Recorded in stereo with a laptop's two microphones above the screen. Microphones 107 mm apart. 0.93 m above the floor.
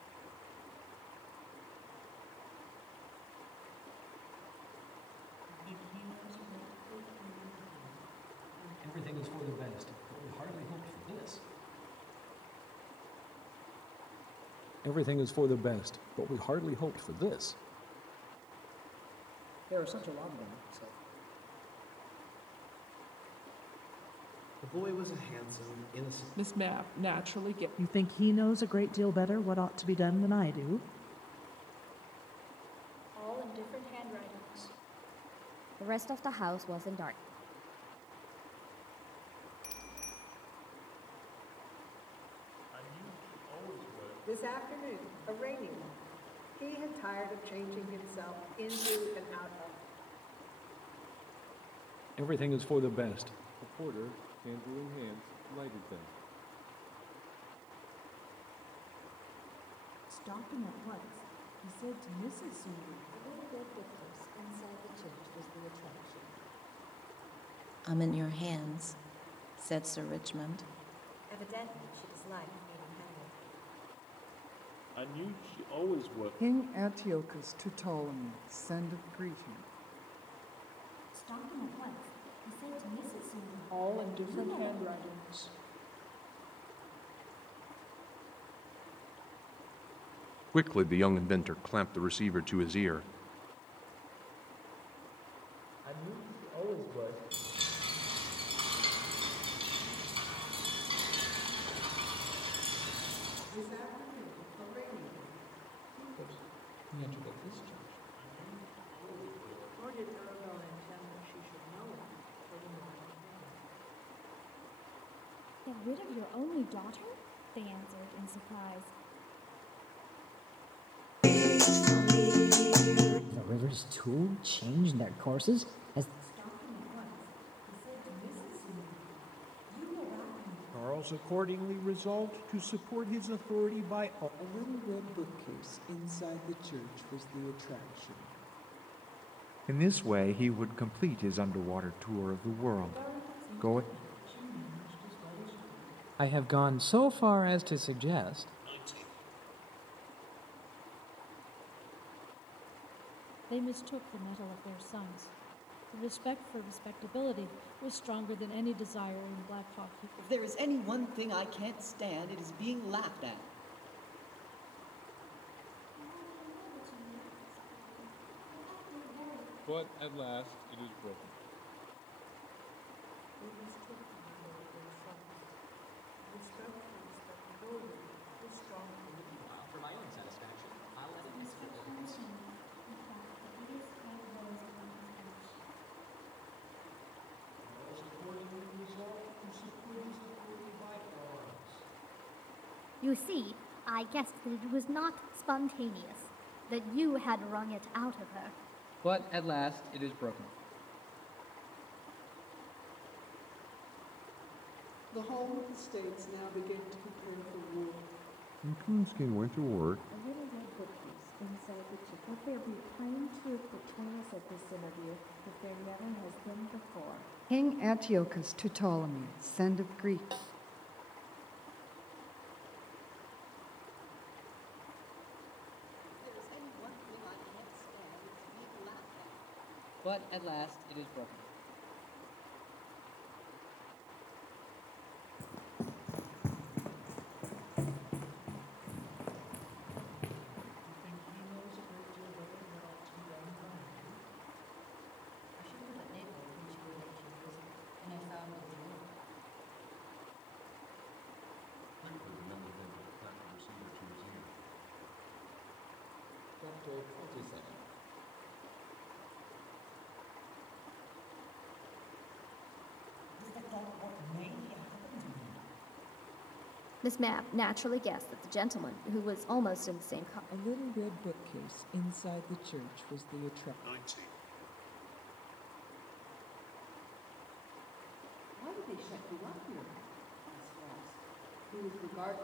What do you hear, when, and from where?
5.5 s a woman speaking: 85° right, 7.5 m; by 6.7 s 80° right, 7 m
6.8 s a woman speaking: 25° right (ahead or behind), 3 m
8.8 s a man speaking: 5° right (ahead or behind), 6 m
14.8 s a man speaking: 35° left (ahead or behind), 0.6 m
19.7 s a man speaking: 65° right (ahead or behind), 1.5 m
24.6 s a man speaking: 15° left (ahead or behind), 2.5 m
26.4 s a woman speaking: 70° right (ahead or behind), 0.9 m
27.8 s a woman speaking: 25° left (ahead or behind), 0.6 m
33.1 s a woman speaking: 5° left (ahead or behind), 4.5 m
35.8 s a woman speaking: 30° right (ahead or behind), 0.7 m
39.6 s a bicycle bell: 5° left (ahead or behind), 4.5 m
42.7 s a man speaking: 10° left (ahead or behind), 5 m
44.3 s a woman speaking: 15° left (ahead or behind), 3 m
48.7 s tearing paper: 75° right (ahead or behind), 2 m
52.2 s a man speaking: 10° left (ahead or behind), 0.7 m
53.6 s a man speaking: 40° right (ahead or behind), 1.0 m
60.1 s a woman speaking: 40° left (ahead or behind), 1.8 m
63.1 s a woman speaking: 40° left (ahead or behind), 3 m
67.8 s a woman speaking: 5° left (ahead or behind), 1.2 m
71.3 s a woman speaking: 20° left (ahead or behind), 4 m
75.0 s a man speaking: 70° left (ahead or behind), 1.5 m
76.4 s a woman speaking: 25° right (ahead or behind), 1.1 m
81.1 s a woman speaking: 45° left (ahead or behind), 6 m
83.7 s a woman speaking: 55° right (ahead or behind), 2.5 m
90.5 s a man speaking: 5° left (ahead or behind), 0.6 m
95.8 s a man speaking: 35° right (ahead or behind), 3 m
97.3 s a chime: 60° right (ahead or behind), 8 m
103.5 s a woman speaking: 60° right (ahead or behind), 8.5 m
106.2 s a man speaking: 75° left (ahead or behind), 4 m
108.2 s a man speaking: 10° right (ahead or behind), 6.5 m
109.8 s a woman speaking: 15° right (ahead or behind), 3 m
115.7 s a woman speaking: 65° left (ahead or behind), 1.2 m
121.2 s a guitar: 30° left (ahead or behind), 0.6 m
123.3 s a man speaking: 50° right (ahead or behind), 0.5 m
126.2 s a woman speaking: 60° right (ahead or behind), 5 m
130.7 s a man speaking: 25° right (ahead or behind), 0.9 m
134.4 s a woman speaking: 40° left (ahead or behind), 1.9 m
139.7 s a man speaking: 15° right (ahead or behind), 0.7 m
142.8 s a woman speaking: 70° right (ahead or behind), 5.5 m
146.2 s a man speaking: 50° right (ahead or behind), 0.5 m
148.7 s a man speaking: 70° left (ahead or behind), 4.5 m
153.5 s a woman speaking: 65° left (ahead or behind), 1.0 m
160.2 s a man speaking: 70° right (ahead or behind), 1.6 m
166.0 s a woman speaking: 70° right (ahead or behind), 7.5 m
169.7 s a man speaking: 65° left (ahead or behind), 0.8 m
173.4 s a woman speaking: 20° left (ahead or behind), 4 m
179.1 s a man speaking: 40° left (ahead or behind), 3 m
181.2 s a woman speaking: 80° left, 7.5 m
187.6 s a man speaking: 45° right (ahead or behind), 7.5 m
193.0 s a woman speaking: 15° right (ahead or behind), 1.1 m
199.0 s a man speaking: 10° left (ahead or behind), 1.1 m
205.1 s a woman speaking: 65° left (ahead or behind), 2.5 m
208.6 s a man speaking: 25° right (ahead or behind), 0.6 m
210.1 s a woman speaking: 75° left (ahead or behind), 1.7 m
212.3 s a woman speaking: 50° left (ahead or behind), 1.5 m
217.5 s a woman speaking: 10° right (ahead or behind), 0.9 m
220.3 s a snare drum: 45° right (ahead or behind), 0.8 m
226.1 s a man speaking: 45° left (ahead or behind), 3 m
230.0 s a man speaking: 75° left (ahead or behind), 1.1 m
235.4 s running footsteps: 25° left (ahead or behind), 1.6 m; by 240.8 s 20° left (ahead or behind), 5.5 m
240.8 s a woman speaking: 5° right (ahead or behind), 3.5 m
245.6 s a woman speaking: centre (ahead or behind), 6.5 m
252.0 s a man speaking: 60° right (ahead or behind), 4.5 m
256.6 s a man speaking: 55° right (ahead or behind), 3.5 m
263.4 s a man speaking: 80° left, 5.5 m
267.0 s a woman speaking: 35° left (ahead or behind), 1.1 m
270.5 s a woman speaking: 50° left (ahead or behind), 1.1 m
273.8 s a man speaking: 35° left (ahead or behind), 1.5 m
278.6 s a woman speaking: 15° right (ahead or behind), 2.5 m